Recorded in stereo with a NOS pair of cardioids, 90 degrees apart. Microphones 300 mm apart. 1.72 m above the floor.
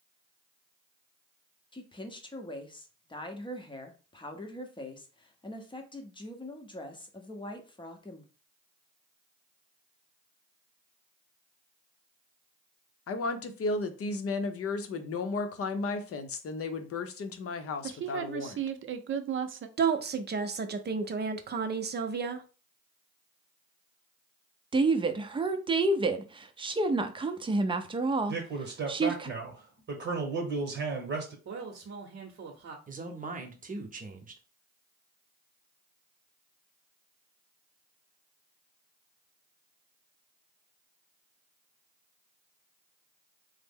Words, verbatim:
She pinched her waist, dyed her hair, powdered her face, and affected juvenile dress of the white frock and... I want to feel that these men of yours would no more climb my fence than they would burst into my house but without a warrant. But he had received a good lesson. Don't suggest such a thing to Aunt Connie, Sylvia. David, her David. She had not come to him after all. Dick would have stepped she back now, but Colonel Woodville's hand rested. Boil a small handful of hot. His own mind, too, changed.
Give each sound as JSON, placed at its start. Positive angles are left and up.
{"t": 1.7, "sound": "a woman speaking", "azimuth_deg": 15, "distance_m": 0.8}
{"t": 13.1, "sound": "a woman speaking", "azimuth_deg": 50, "distance_m": 0.7}
{"t": 17.8, "sound": "a woman speaking", "azimuth_deg": -40, "distance_m": 0.6}
{"t": 19.8, "sound": "a woman speaking", "azimuth_deg": -35, "distance_m": 0.6}
{"t": 24.7, "sound": "a woman speaking", "azimuth_deg": -15, "distance_m": 0.6}
{"t": 28.3, "sound": "a man speaking", "azimuth_deg": -40, "distance_m": 1.0}
{"t": 31.4, "sound": "a man speaking", "azimuth_deg": -50, "distance_m": 0.8}
{"t": 32.9, "sound": "a man speaking", "azimuth_deg": -25, "distance_m": 0.9}